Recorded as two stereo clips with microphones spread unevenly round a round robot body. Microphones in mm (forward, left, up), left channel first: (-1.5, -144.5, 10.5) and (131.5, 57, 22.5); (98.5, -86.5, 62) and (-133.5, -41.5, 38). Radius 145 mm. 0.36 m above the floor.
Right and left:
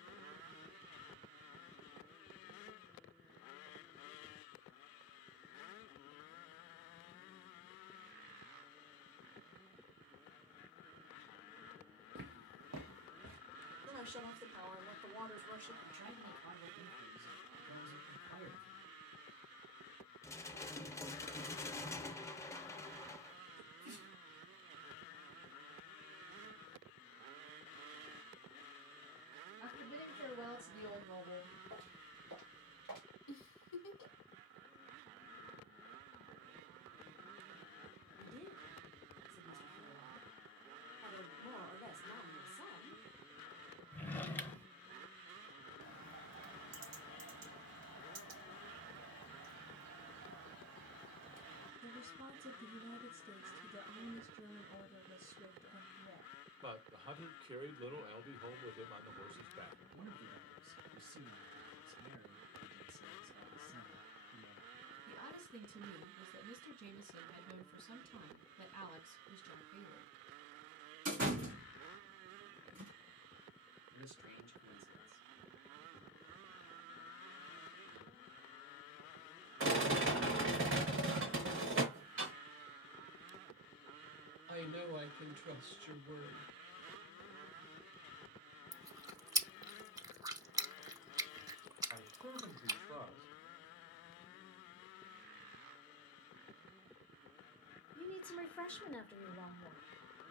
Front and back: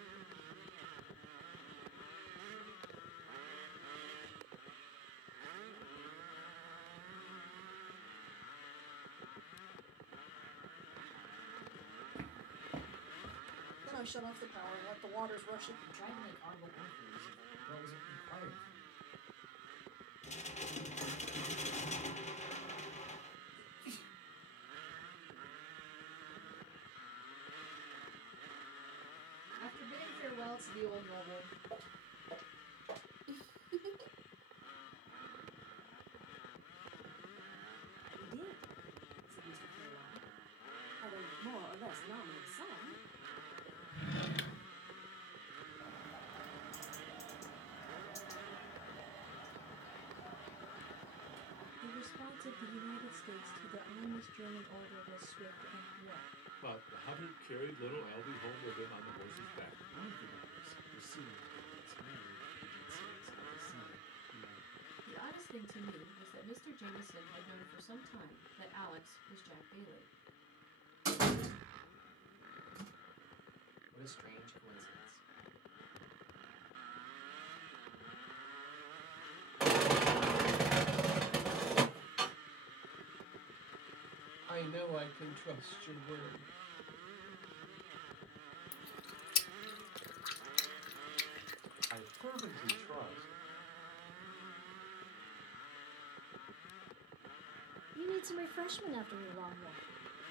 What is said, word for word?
Then I shut off the power and let the waters rush it. I'm trying to make audio increase. What was it required? After bidding farewell to the old level, we did. Said Mister Farewell. Having more or less nominal sum. The response of the United States to the ominous German order was swift and well. Well, how did carry little Albie home with him on the horse's back? One of the members received its married agencies of the scene. The oddest thing to me was that Mister Jameson had known for some time that Alex was Jack Bailey. What a strange coincidence. I know I can trust your word. I fervently trust. You need some refreshment after your long walk.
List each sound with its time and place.
12.2 s footsteps: 100° left, 0.5 m; by 13.4 s 85° left, 1.2 m
13.9 s a woman speaking: 135° left, 1.4 m
15.8 s a man speaking: 70° left, 1.9 m
20.2 s dishes clattering: 60° right, 0.6 m
23.6 s a sneeze: 100° left, 2.5 m
29.6 s a woman speaking: 125° left, 2 m
31.7 s footsteps: 100° left, 2 m; by 33.1 s 85° left, 3 m
33.3 s a giggle: 135° right, 0.8 m
38.2 s a woman speaking: 155° left, 1.1 m
43.9 s a drawer: 45° right, 0.8 m
45.8 s a bird: 70° left, 1.1 m
51.8 s a woman speaking: 115° left, 3 m
56.6 s a man speaking: 5° left, 0.9 m
59.9 s a man speaking: 100° left, 3.5 m
65.1 s a woman speaking: 65° left, 2.5 m
71.0 s a door slam: 100° left, 1.8 m
73.9 s a man speaking: 100° left, 2 m
79.6 s a rattle: 85° left, 1.1 m
84.5 s a woman speaking: 75° left, 1.7 m
88.7 s chewing: 20° right, 0.6 m
91.9 s a man speaking: 130° left, 1.1 m
98.0 s a woman speaking: 165° left, 0.8 m